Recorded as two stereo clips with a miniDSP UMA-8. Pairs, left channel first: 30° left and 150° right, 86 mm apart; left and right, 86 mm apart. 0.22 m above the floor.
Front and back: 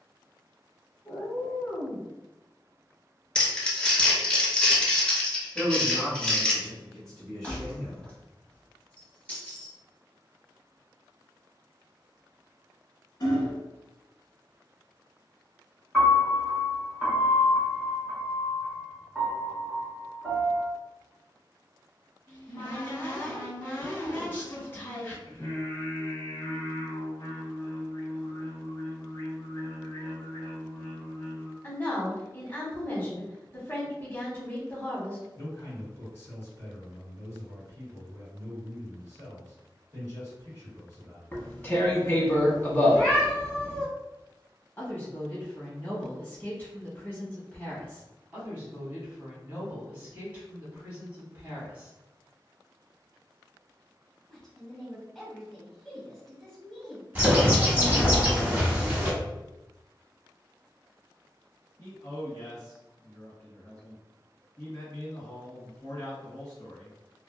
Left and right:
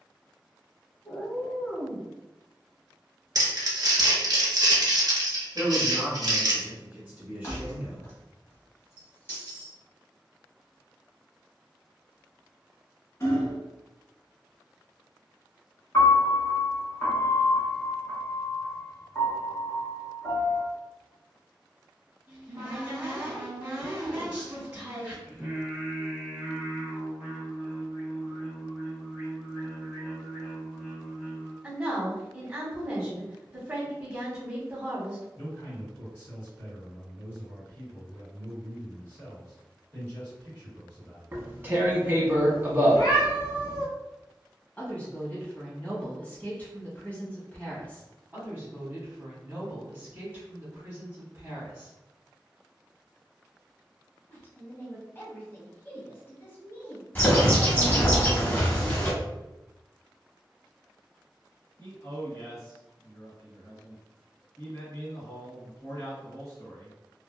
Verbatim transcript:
Billy got no certificates to be ashamed of. And now, in ample measure, the French began to reap the harvest. No kind of book sells better among those of our people who have no reading themselves than just picture books about it. Tearing paper above. Others voted for a noble escaped from the prisons of Paris. Others voted for a noble escaped from the prisons of Paris. What in the name of everything hideous did this mean? He, oh yes, interrupted her husband. He met me in the hall and poured out the whole story.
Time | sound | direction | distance
1.1 | a cat meowing | 65° left | 0.8 m
3.4 | crumpling | 50° right | 0.8 m
5.5 | a man speaking | 45° right | 1.5 m
7.4 | keys jangling | 80° left | 0.8 m
13.2 | hammering | 45° left | 0.8 m
15.9 | a piano | 125° left | 1.8 m
22.3 | a cupboard door | 25° right | 1.9 m
25.2 | singing | 5° right | 1.8 m
31.6 | a woman speaking | 15° right | 1.2 m
35.4 | a man speaking | 45° left | 1.7 m
41.3 | tearing paper | 30° right | 0.7 m
42.9 | a cat meowing | 105° left | 1.1 m
44.8 | a woman speaking | 45° left | 1.0 m
48.3 | a woman speaking | 120° right | 1.1 m
54.3 | a woman speaking | 105° left | 1.0 m
57.1 | a bird | 145° left | 0.9 m
61.8 | a man speaking | 60° left | 2.0 m